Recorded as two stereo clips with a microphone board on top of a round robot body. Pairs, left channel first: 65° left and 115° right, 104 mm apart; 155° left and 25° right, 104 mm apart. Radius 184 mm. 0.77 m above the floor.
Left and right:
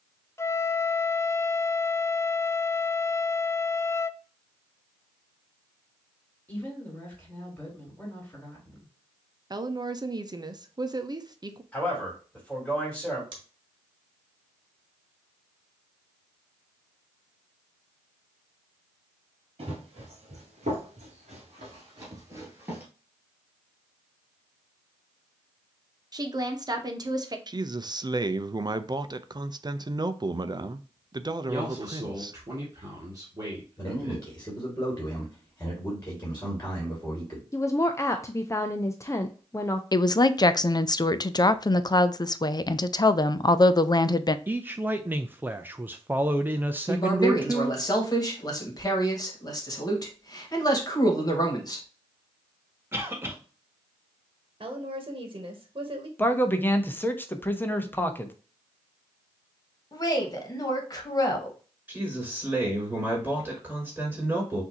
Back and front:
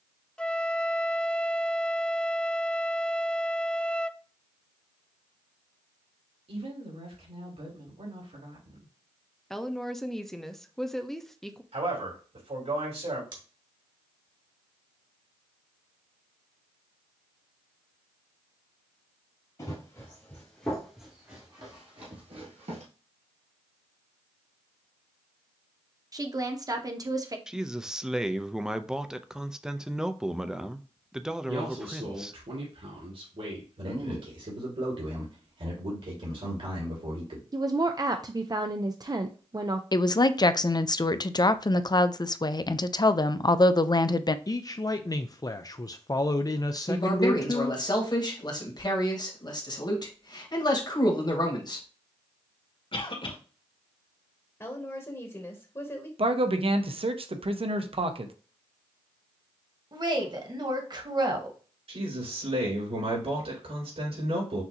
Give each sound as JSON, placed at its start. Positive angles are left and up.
{"t": 0.4, "sound": "a flute", "azimuth_deg": 90, "distance_m": 0.5}
{"t": 6.5, "sound": "a woman speaking", "azimuth_deg": -5, "distance_m": 4.0}
{"t": 9.5, "sound": "a woman speaking", "azimuth_deg": -120, "distance_m": 0.9}
{"t": 11.7, "sound": "a man speaking", "azimuth_deg": -10, "distance_m": 3.5}
{"t": 13.3, "sound": "scissors", "azimuth_deg": -70, "distance_m": 1.2}
{"t": 19.6, "sound": "running footsteps", "azimuth_deg": -145, "distance_m": 1.4}
{"t": 26.1, "sound": "a woman speaking", "azimuth_deg": -70, "distance_m": 1.2}
{"t": 27.5, "sound": "a man speaking", "azimuth_deg": -105, "distance_m": 0.7}
{"t": 31.5, "sound": "a man speaking", "azimuth_deg": -55, "distance_m": 2.0}
{"t": 33.8, "sound": "a man speaking", "azimuth_deg": -5, "distance_m": 2.5}
{"t": 37.5, "sound": "a woman speaking", "azimuth_deg": 15, "distance_m": 0.7}
{"t": 39.9, "sound": "a woman speaking", "azimuth_deg": 115, "distance_m": 0.6}
{"t": 44.5, "sound": "a man speaking", "azimuth_deg": -175, "distance_m": 0.6}
{"t": 46.9, "sound": "a man speaking", "azimuth_deg": 115, "distance_m": 1.8}
{"t": 52.9, "sound": "a cough", "azimuth_deg": 180, "distance_m": 1.9}
{"t": 54.6, "sound": "a woman speaking", "azimuth_deg": -150, "distance_m": 1.4}
{"t": 56.2, "sound": "a man speaking", "azimuth_deg": -5, "distance_m": 1.0}
{"t": 59.9, "sound": "a woman speaking", "azimuth_deg": 15, "distance_m": 1.8}
{"t": 61.9, "sound": "a man speaking", "azimuth_deg": -40, "distance_m": 4.0}